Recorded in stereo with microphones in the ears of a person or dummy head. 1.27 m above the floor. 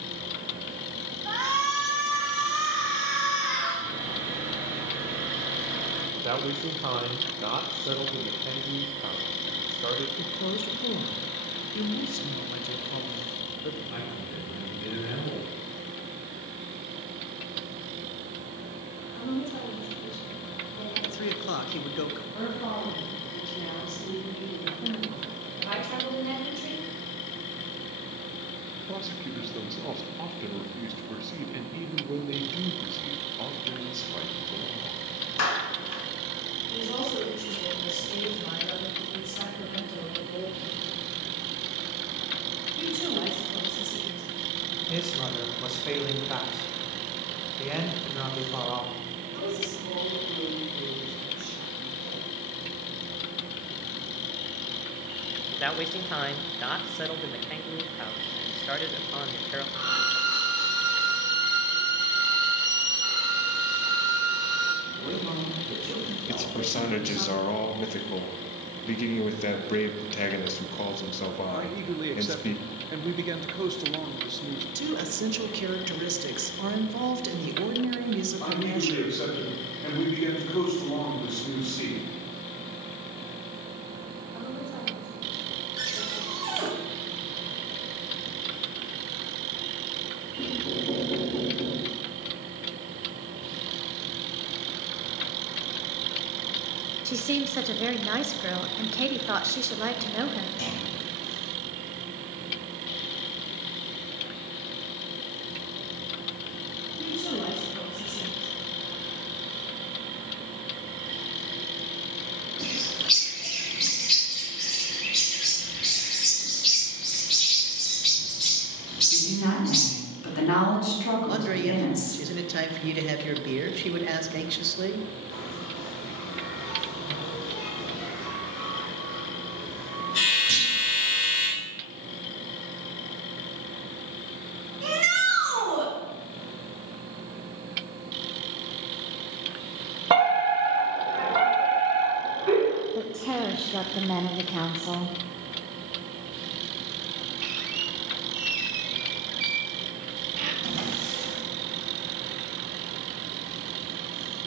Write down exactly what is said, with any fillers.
Without wasting time, Dot settled in Mackenzie's pouch and started to close the door. You missed me when you called me. But I couldn't when you made an animal. How long is that execution? At three o'clock, he would go. Her following, which now seemed to be in criminal. Have I traveled in that country? Prosecutors themselves often refuse to proceed, and even when they do proceed, often in spite of the law. He is also interested in the stage lineup in Sacramento at the Gold Country. You too, I suppose, has seen it. His mother was failing fast. The end could not be far off. How is a small glowing rose in a shiny hole? Without wasting time, Dot settled in the kangaroo's pouch and started upon the terrible. Its personages are all mythical, beginning with that brave protagonist who calls himself I, I eagerly accepted, and, and we began to coast along in a smooth. Two essential characteristics are involved in the ordinary musical I eagerly accepted, and we began to coast along in a smooth sea. She seemed such a very nice girl, and Katie thought she should like to know her. You too, I suppose, it seems. You do not know, but the knowledge struggle within us. Isn't it time for you to have your beer? She would ask anxiously. Terror struck the men of the council.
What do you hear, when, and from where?
1.2 s a shout: 10° right (ahead or behind), 2.0 m; by 3.7 s 10° left (ahead or behind), 3.5 m
3.8 s sawing: 15° right (ahead or behind), 2.5 m
6.2 s a man speaking: 25° right (ahead or behind), 0.6 m
10.2 s a woman speaking: 65° left (ahead or behind), 0.7 m
13.9 s a man speaking: 80° left, 4.5 m
19.1 s a woman speaking: 70° left (ahead or behind), 3.5 m
21.0 s a man speaking: 85° left, 0.7 m
22.3 s a woman speaking: 25° left (ahead or behind), 3.5 m
25.6 s a woman speaking: 55° right (ahead or behind), 4.5 m
28.9 s a man speaking: 20° right (ahead or behind), 0.9 m
35.4 s a clap: 85° left, 2 m
36.7 s a woman speaking: 40° left (ahead or behind), 4 m
42.8 s a woman speaking: 10° right (ahead or behind), 5 m
44.9 s a man speaking: 5° left (ahead or behind), 1.5 m
49.3 s a woman speaking: 55° right (ahead or behind), 3 m
55.5 s a man speaking: centre (ahead or behind), 0.7 m
59.8 s a violin: 15° right (ahead or behind), 3 m
64.8 s a man speaking: 30° right (ahead or behind), 2.5 m
66.2 s a man speaking: 40° left (ahead or behind), 1.1 m
71.5 s a man speaking: 20° right (ahead or behind), 0.7 m
74.8 s a woman speaking: 65° right (ahead or behind), 1.3 m
78.4 s a man speaking: 40° left (ahead or behind), 5.5 m
84.3 s a woman speaking: 10° right (ahead or behind), 5.5 m
85.8 s a cupboard door: 25° right (ahead or behind), 2 m
90.4 s knocking: 25° left (ahead or behind), 2.5 m
97.0 s a woman speaking: 15° right (ahead or behind), 0.8 m
100.6 s a clunk: 55° left (ahead or behind), 4 m
107.0 s a woman speaking: 10° left (ahead or behind), 2 m
112.6 s a bird: centre (ahead or behind), 4.5 m
119.1 s a woman speaking: 80° left, 3 m
121.3 s a man speaking: 60° right (ahead or behind), 1.4 m
125.3 s a bell: 75° left (ahead or behind), 4 m
130.5 s a clunk: 70° right (ahead or behind), 3.5 m
134.8 s a shout: 80° right, 4.5 m
140.1 s a fire alarm: 25° right (ahead or behind), 2 m
142.9 s a woman speaking: 5° left (ahead or behind), 0.7 m
147.4 s a squeak: 45° right (ahead or behind), 1.7 m
150.6 s a drawer: 70° right (ahead or behind), 4.5 m